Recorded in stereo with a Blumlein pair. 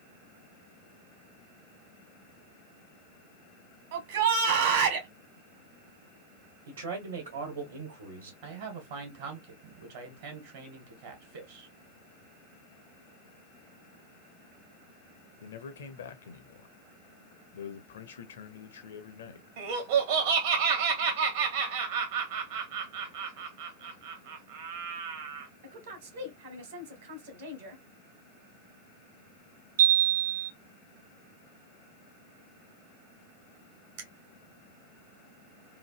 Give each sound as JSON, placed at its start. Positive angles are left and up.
{"t": 3.9, "sound": "a shout", "azimuth_deg": -55, "distance_m": 1.5}
{"t": 6.7, "sound": "a man speaking", "azimuth_deg": -60, "distance_m": 1.3}
{"t": 8.4, "sound": "a man speaking", "azimuth_deg": -55, "distance_m": 1.4}
{"t": 15.4, "sound": "a man speaking", "azimuth_deg": 65, "distance_m": 0.7}
{"t": 19.6, "sound": "laughter", "azimuth_deg": -55, "distance_m": 1.1}
{"t": 25.6, "sound": "a woman speaking", "azimuth_deg": -70, "distance_m": 1.4}
{"t": 29.8, "sound": "a chime", "azimuth_deg": -70, "distance_m": 1.5}
{"t": 34.0, "sound": "a finger snap", "azimuth_deg": -55, "distance_m": 1.5}